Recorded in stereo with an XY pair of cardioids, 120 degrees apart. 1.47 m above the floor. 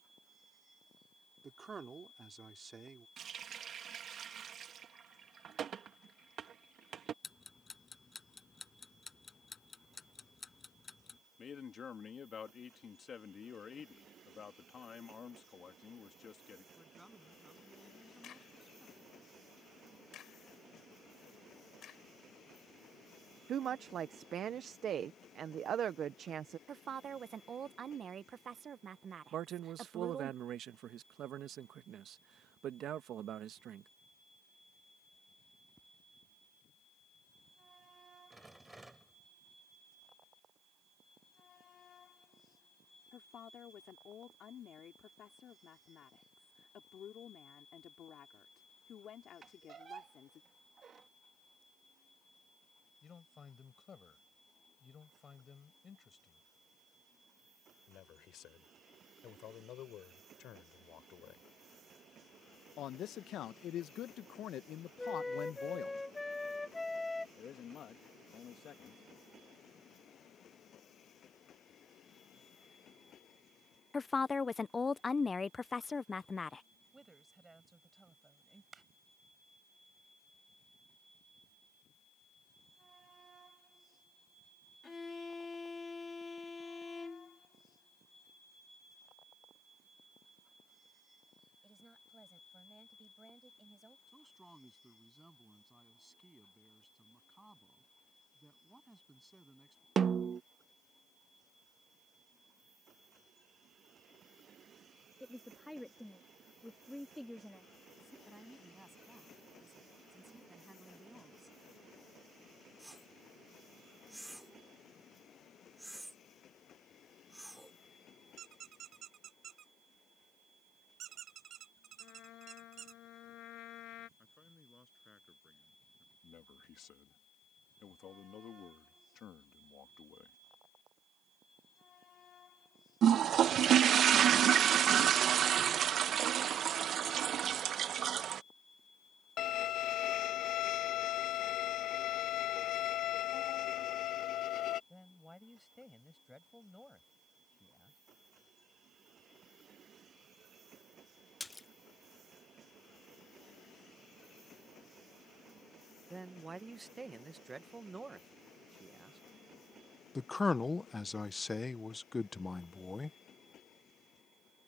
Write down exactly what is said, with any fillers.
The kernel, as I say, made in Germany about eighteen seventy or eighty, about the time arms collecting was just getting... Too much like Spanish steak and the other good chances. Her father was an old unmarried professor of mathematics. Martin was full brutal... of admiration for his cleverness and quickness, but doubtful about his strength. Her father was an old unmarried professor of mathematics, a brutal man and a braggart, who went out to give lessons. You don't find them clever. You don't find them interesting. Never, he said, and without another word, turned and walked away. On this account, it is good to corn it in the pot when boiled. There isn't much, only seconds. Her father was an old unmarried professor of mathematics. Withers had answered the telephone. And it is not pleasant for a man to be branded in his own... So strong is the resemblance Ioskia bears to Macabo that what has been said the next... It was the pirate dinghy, with three figures in it. But I needn't ask that, since you've been handling the oars. I finally lost track of Brigham. Never, he said, and without another word, turned and walked away. Why do you stay in this dreadful north? She asked. Then why do you stay in this dreadful north? She asked. The colonel, as I say, was good to my boy.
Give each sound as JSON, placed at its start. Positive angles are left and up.
{"t": 1.4, "sound": "a man speaking", "azimuth_deg": -35}
{"t": 3.2, "sound": "a running tap", "azimuth_deg": -50}
{"t": 7.2, "sound": "ticking", "azimuth_deg": 20}
{"t": 11.4, "sound": "a man speaking", "azimuth_deg": 35}
{"t": 16.7, "sound": "a woman speaking", "azimuth_deg": -5}
{"t": 18.2, "sound": "a crack", "azimuth_deg": 55}
{"t": 23.5, "sound": "a woman speaking", "azimuth_deg": -55}
{"t": 26.7, "sound": "a woman speaking", "azimuth_deg": -45}
{"t": 29.3, "sound": "a man speaking", "azimuth_deg": -65}
{"t": 35.8, "sound": "footsteps", "azimuth_deg": 0}
{"t": 38.3, "sound": "a rattle", "azimuth_deg": -15}
{"t": 43.1, "sound": "a woman speaking", "azimuth_deg": 50}
{"t": 49.4, "sound": "a squeak", "azimuth_deg": -45}
{"t": 53.0, "sound": "a man speaking", "azimuth_deg": 35}
{"t": 57.9, "sound": "a man speaking", "azimuth_deg": 60}
{"t": 62.8, "sound": "a man speaking", "azimuth_deg": 65}
{"t": 65.0, "sound": "a flute", "azimuth_deg": 10}
{"t": 67.4, "sound": "a man speaking", "azimuth_deg": 50}
{"t": 73.9, "sound": "a woman speaking", "azimuth_deg": 20}
{"t": 76.9, "sound": "a woman speaking", "azimuth_deg": -20}
{"t": 78.7, "sound": "a clap", "azimuth_deg": -30}
{"t": 84.8, "sound": "a violin", "azimuth_deg": 20}
{"t": 91.6, "sound": "a woman speaking", "azimuth_deg": -20}
{"t": 94.1, "sound": "a man speaking", "azimuth_deg": -10}
{"t": 100.0, "sound": "a snare drum", "azimuth_deg": -40}
{"t": 105.2, "sound": "a woman speaking", "azimuth_deg": 0}
{"t": 108.2, "sound": "a woman speaking", "azimuth_deg": -15}
{"t": 112.8, "sound": "a whoosh", "azimuth_deg": -10}
{"t": 118.4, "sound": "a squeak", "azimuth_deg": -60}
{"t": 122.0, "sound": "a trumpet", "azimuth_deg": 65}
{"t": 124.2, "sound": "a man speaking", "azimuth_deg": 20}
{"t": 126.2, "sound": "a man speaking", "azimuth_deg": 55}
{"t": 133.0, "sound": "a toilet flushing", "azimuth_deg": -55}
{"t": 139.4, "sound": "a violin", "azimuth_deg": 65}
{"t": 144.9, "sound": "a man speaking", "azimuth_deg": 5}
{"t": 151.4, "sound": "a splash", "azimuth_deg": 10}
{"t": 156.1, "sound": "a man speaking", "azimuth_deg": -25}
{"t": 160.2, "sound": "a man speaking", "azimuth_deg": 15}